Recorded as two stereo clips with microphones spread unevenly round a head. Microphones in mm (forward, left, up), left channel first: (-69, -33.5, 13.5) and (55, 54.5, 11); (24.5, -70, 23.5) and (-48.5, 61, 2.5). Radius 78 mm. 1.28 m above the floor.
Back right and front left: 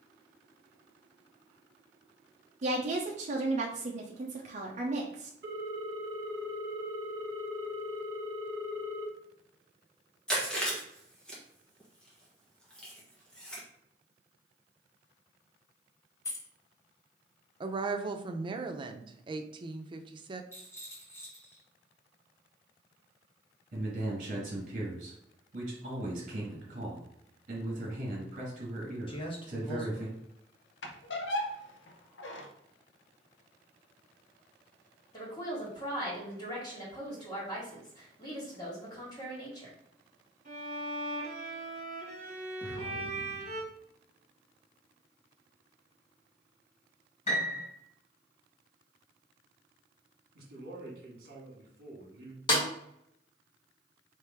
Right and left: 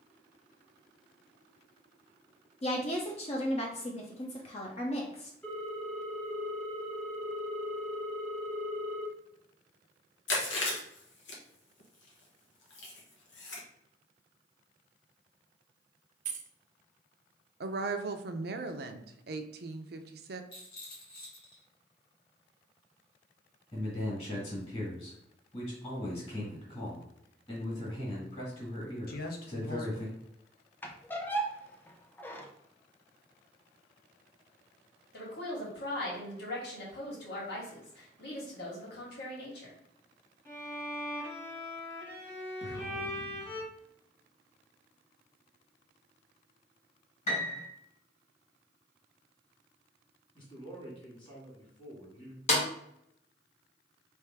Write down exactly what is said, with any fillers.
The ideas of children about the significance of color are mixed. Arrival from Maryland, eighteen fifty-seven. And Madame shed some tears, which always came at call, and with her hand pressed to her ear, Just said very faint. The recoils of pride in the direction opposed to our vices lead us to those of a contrary nature. Mister Lorry came silently forward, leaving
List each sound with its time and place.
2.6 s a woman speaking: 10° right, 0.7 m
5.4 s a ringtone: 10° left, 1.4 m
10.3 s chewing: 60° right, 1.3 m
16.2 s keys jangling: 150° left, 0.6 m
17.6 s a woman speaking: 95° left, 0.6 m
20.5 s a rattle: 70° right, 1.8 m
23.7 s a man speaking: 5° right, 1.9 m
29.1 s a man speaking: 85° right, 1.0 m
30.8 s a squeak: 135° right, 0.6 m
35.1 s a woman speaking: 80° right, 2.5 m
40.5 s a violin: 5° left, 1.6 m
42.6 s an explosion: 45° right, 1.0 m
47.3 s a piano: 100° right, 2 m
50.4 s a man speaking: straight ahead, 1.7 m
52.5 s a snare drum: 90° right, 1.3 m